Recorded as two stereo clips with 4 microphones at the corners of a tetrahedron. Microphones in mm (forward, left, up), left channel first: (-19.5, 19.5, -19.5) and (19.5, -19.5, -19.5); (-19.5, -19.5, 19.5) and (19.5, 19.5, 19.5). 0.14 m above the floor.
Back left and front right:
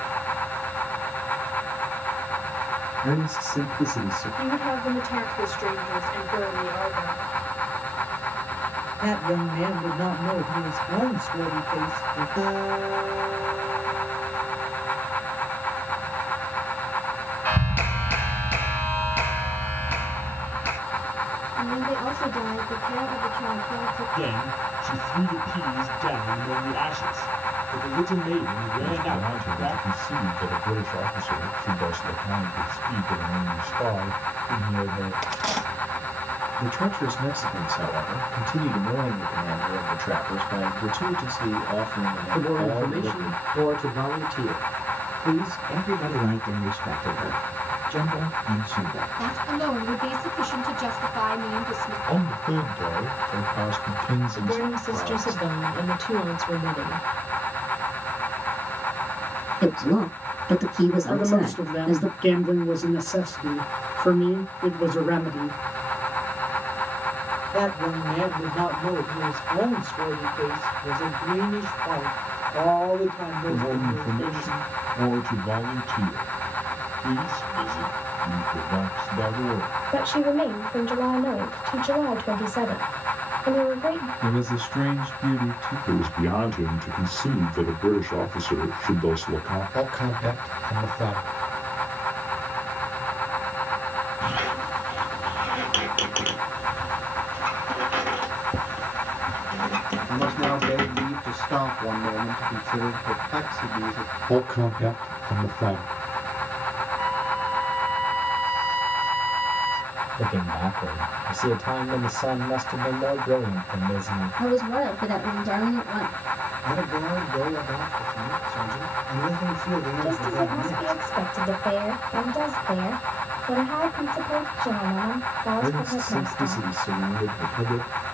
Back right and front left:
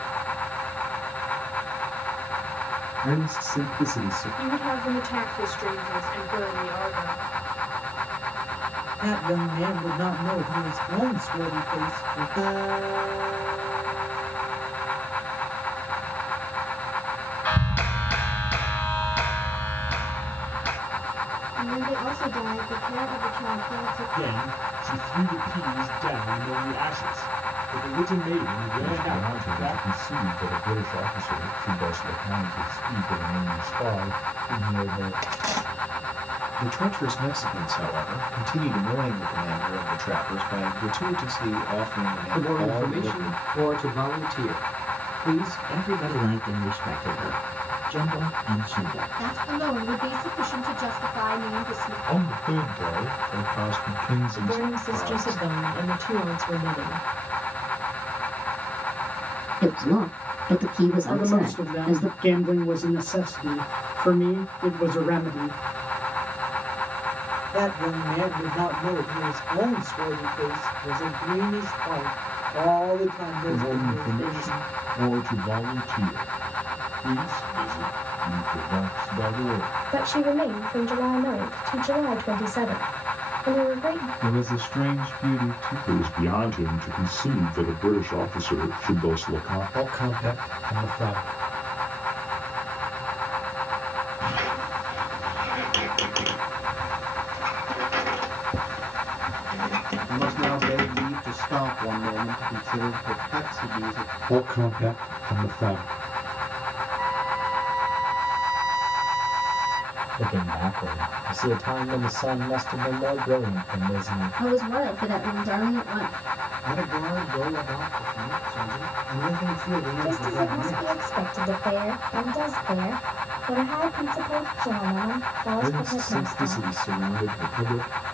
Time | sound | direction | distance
3.0 | a man speaking | 5° right | 1.4 m
4.4 | a woman speaking | 165° right | 1.8 m
9.0 | a woman speaking | 15° left | 1.7 m
12.4 | a guitar | straight ahead | 1.9 m
17.4 | a clap | straight behind | 2 m
21.6 | a woman speaking | 10° left | 2.5 m
24.1 | a man speaking | 35° left | 3.5 m
28.8 | a man speaking | 30° left | 3 m
35.2 | a crack | 45° left | 2.5 m
36.6 | a man speaking | 60° right | 1.4 m
42.3 | a man speaking | 65° right | 1.5 m
45.7 | a man speaking | straight ahead | 2 m
49.2 | a woman speaking | 40° left | 3.5 m
52.1 | a man speaking | 95° right | 1.6 m
54.4 | a woman speaking | 40° left | 1.6 m
59.6 | a woman speaking | 30° left | 1.1 m
61.1 | a man speaking | 145° right | 1.5 m
67.5 | a woman speaking | 25° left | 2.5 m
73.5 | a man speaking | 30° left | 3.5 m
79.9 | a woman speaking | 20° left | 3 m
84.2 | a man speaking | 105° right | 1.8 m
85.9 | a man speaking | 155° right | 1.9 m
89.7 | a man speaking | 45° left | 1.7 m
94.2 | a squeak | 10° left | 1.4 m
100.1 | a man speaking | 30° left | 2.5 m
104.3 | a man speaking | 25° left | 1.8 m
107.0 | a trumpet | 15° right | 1.3 m
110.2 | a man speaking | 25° left | 3 m
114.4 | a woman speaking | 45° left | 2.5 m
116.7 | a man speaking | 125° right | 1.7 m
120.0 | a woman speaking | 25° left | 3 m
125.6 | a man speaking | 75° right | 1.2 m